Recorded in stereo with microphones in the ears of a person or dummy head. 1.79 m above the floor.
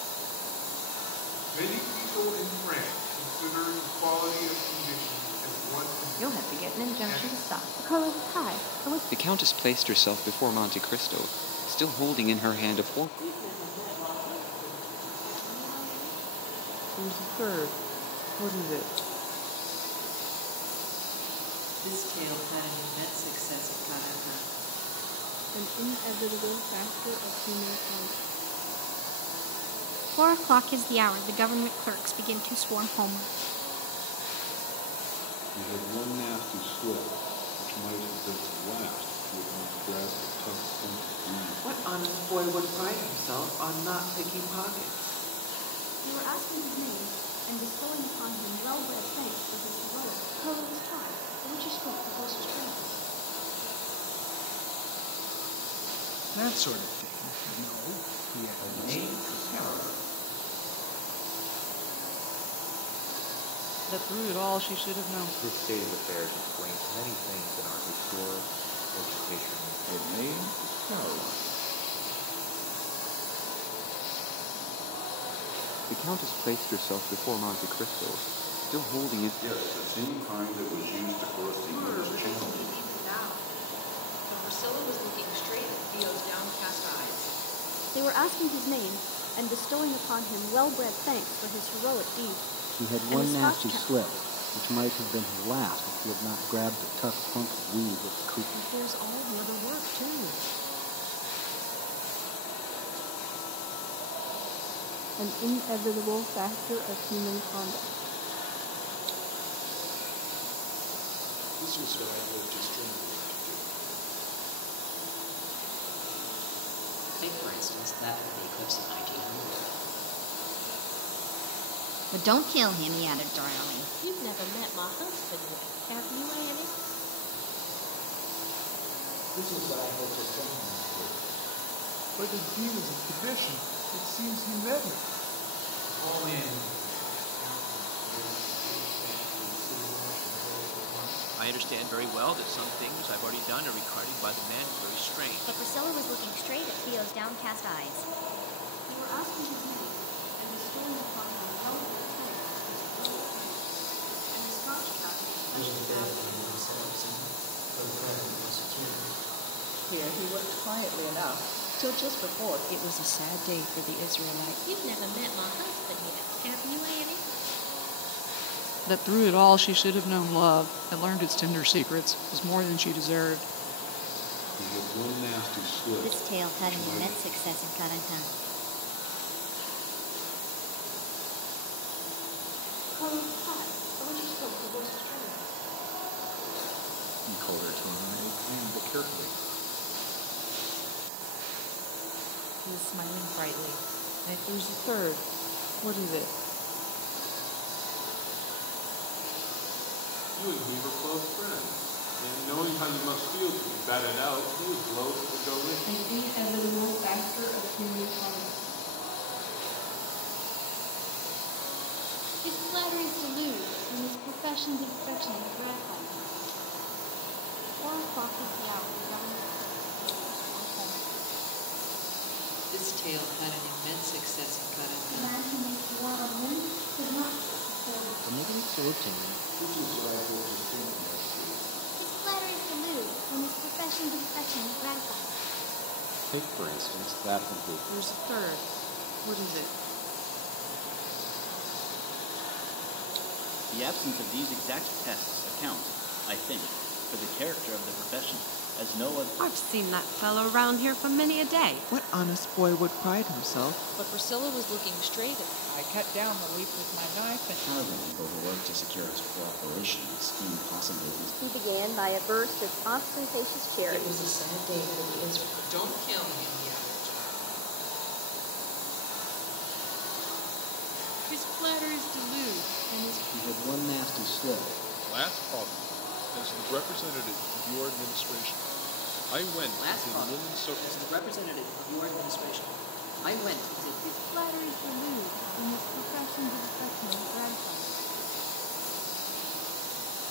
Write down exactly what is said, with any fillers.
Many people in France consider equality of conditions as one. You'll have to get an injunction to stop. The color was high. The Countess placed herself before Monte Cristo, still holding in her hand a fork. Who's the third? What is it? This tale had an immense success at Caracas. An inevitable factor of human life. Four o'clock is the hour. The government clerks begin to swarm homeward. We had one nasty slip, which might have been the last if you had not grabbed the tough point of breeze. What honest boy would pride himself on not picking pockets? They were asking his name and bestowing upon him well-bred thanks for his heroic color of his tribe, which he spoke the closest friends. That sort of thing. No, he had a name for terror. That through it all, she should have known. This state of affairs explains many things in our historic education. Her name is Caroline. The Countess placed herself before Monte Cristo, still holding it. Yes, the same kind that was used to cross the English Channel. Now, but Priscilla was looking straight at Theo's downcast eyes. They were asking his name and bestowing upon him well-bred thanks for his heroic deed. He had one nasty slip, which might have been his last if he had not grabbed the tough hunk of weed with the creek. But there's all the other work, too. An inevitable factor of human conduct. This was what I hoped his strength would do. Take, for instance, that of the eclipse of nineteen hundred. But don't kill him, he added dryly. You've never met my husband yet, have you, Annie? This is what I hoped his strength would do. But in Venus' confession, it seems he met her. All in. I understand very well that some things I've already done are regarded by the man as very strange. But Priscilla was looking straight at Theo's downcast eyes. They were asking his name and bestowing upon him well-bred thanks for his heroic deed. And the Scotch captain especially valued themselves for the present security. Here he worked quietly enough, till just before it was a sad day for the Israelites. You've never met my husband yet, have you, Annie? That through it all she should have known love and learned its tender secrets was more than she deserved. He had one nasty slip. This tale had an immense success in Carentan. Color's high. I want you to spoke the voice of strength. He called her to him and examined it carefully. He was smiling brightly. And it was the third. What is it? You and me were close friends, and knowing how you must feel to be batted out, he was loath to go in. An inevitable factor of human conduct. His flatteries delude, and his professions of affection gratify him. Four o'clock is the hour the government home. This tale had an immense success in Caracas. The man who makes war on women does not support it. The negative so obtained. This is what I hold his strength in that case. His flatteries delude, when his professions of affection gratify. Take, for instance, that of the... There's a third. What is it? The absence of these exact tests accounts, I think, for the character of the profession, as no other... I've seen that fellow around here for many a day. What honest boy would pride himself? But Priscilla was looking straight at... I cut down the leaf with my knife and... Having overworked to secure his cooperation, it seemed possible... He began by a burst of ostentatious charity. It was a sad day for the Israelites. Don't kill him, he added. His flatteries delude, and his... He had one nasty slip. Last August, as the representative of your administration, I went Last to the Linen Circle. As the representative of your administration, I went to his flatteries delude, and his professions of affection gratified.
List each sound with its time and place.
1.5 s a man speaking: 55° left (ahead or behind), 7.5 m
6.2 s a woman speaking: 5° right (ahead or behind), 3 m
7.8 s a woman speaking: centre (ahead or behind), 1.0 m
9.1 s a man speaking: 45° left (ahead or behind), 0.7 m
13.2 s a woman speaking: 25° left (ahead or behind), 5 m
17.0 s a woman speaking: 5° left (ahead or behind), 1.4 m
21.8 s a woman speaking: 60° right (ahead or behind), 5 m
25.5 s a woman speaking: 50° right (ahead or behind), 0.6 m
30.2 s a woman speaking: 50° right (ahead or behind), 0.5 m
35.5 s a man speaking: 30° left (ahead or behind), 3.5 m
41.6 s a woman speaking: 5° right (ahead or behind), 6 m
46.0 s a woman speaking: 65° left (ahead or behind), 3 m
50.3 s a woman speaking: 20° right (ahead or behind), 4.5 m
56.4 s a man speaking: 70° left (ahead or behind), 1.4 m
58.6 s a man speaking: 40° left (ahead or behind), 9 m
63.9 s a woman speaking: centre (ahead or behind), 1.5 m
65.4 s a man speaking: 10° left (ahead or behind), 1.9 m
69.9 s a man speaking: 35° right (ahead or behind), 2 m
75.9 s a man speaking: 15° left (ahead or behind), 0.5 m
79.4 s a man speaking: 10° right (ahead or behind), 5.5 m
81.7 s a woman speaking: 80° left, 5.5 m
84.3 s a woman speaking: 80° left, 6.5 m
87.9 s a woman speaking: 50° left (ahead or behind), 1.0 m
92.8 s a man speaking: 20° right (ahead or behind), 0.7 m
98.5 s a woman speaking: 60° right (ahead or behind), 1.6 m
105.2 s a woman speaking: 15° right (ahead or behind), 0.6 m
111.6 s a man speaking: 40° right (ahead or behind), 5 m
117.2 s a man speaking: 80° left, 5.5 m
122.1 s a woman speaking: 60° right (ahead or behind), 0.7 m
124.0 s a woman speaking: 20° left (ahead or behind), 3.5 m
129.3 s a man speaking: 20° left (ahead or behind), 7.5 m
132.2 s a man speaking: 15° right (ahead or behind), 2.5 m
135.8 s a man speaking: 55° right (ahead or behind), 7 m
141.4 s a man speaking: 80° right, 0.8 m
145.5 s a woman speaking: 50° left (ahead or behind), 1.7 m
148.9 s a woman speaking: 85° right, 5.5 m
155.5 s a man speaking: 75° right (ahead or behind), 9 m
159.9 s a woman speaking: 15° right (ahead or behind), 4 m
162.7 s a woman speaking: 50° left (ahead or behind), 0.7 m
164.7 s a woman speaking: 40° right (ahead or behind), 3.5 m
168.9 s a woman speaking: 60° left (ahead or behind), 0.7 m
174.6 s a man speaking: 55° left (ahead or behind), 4.5 m
176.0 s a woman speaking: 35° right (ahead or behind), 0.8 m
182.9 s a woman speaking: 20° left (ahead or behind), 5 m
187.3 s a man speaking: 70° right (ahead or behind), 2.5 m
192.7 s a woman speaking: 50° right (ahead or behind), 1.1 m
194.5 s a woman speaking: 25° left (ahead or behind), 1.7 m
200.3 s a man speaking: 15° left (ahead or behind), 5.5 m
205.8 s a woman speaking: 50° left (ahead or behind), 10 m
212.4 s a woman speaking: 20° right (ahead or behind), 4.5 m
217.8 s a woman speaking: 25° right (ahead or behind), 2.5 m
222.7 s a woman speaking: 40° left (ahead or behind), 5.5 m
225.1 s a woman speaking: 30° right (ahead or behind), 4.5 m
228.3 s a man speaking: 65° right (ahead or behind), 1.0 m
229.6 s a man speaking: 65° right (ahead or behind), 4 m
232.0 s a woman speaking: 15° left (ahead or behind), 3 m
236.3 s a man speaking: 20° right (ahead or behind), 1.2 m
237.9 s a woman speaking: 70° right (ahead or behind), 1.1 m
243.7 s a man speaking: 5° right (ahead or behind), 3.5 m
249.4 s a woman speaking: 70° right (ahead or behind), 0.8 m
251.9 s a woman speaking: 70° left (ahead or behind), 0.5 m
254.0 s a woman speaking: 25° left (ahead or behind), 1.2 m
255.7 s a woman speaking: 35° right (ahead or behind), 1.9 m
257.7 s a man speaking: 30° right (ahead or behind), 3.5 m
261.4 s a woman speaking: 15° right (ahead or behind), 0.7 m
263.9 s a woman speaking: 20° right (ahead or behind), 7 m
265.6 s a woman speaking: 65° left (ahead or behind), 6.5 m
271.3 s a woman speaking: 50° right (ahead or behind), 1.5 m
273.3 s a man speaking: 25° left (ahead or behind), 3.5 m
275.1 s a man speaking: 5° left (ahead or behind), 1.0 m
279.8 s a man speaking: 70° left (ahead or behind), 3.5 m
284.0 s a woman speaking: 85° left, 0.6 m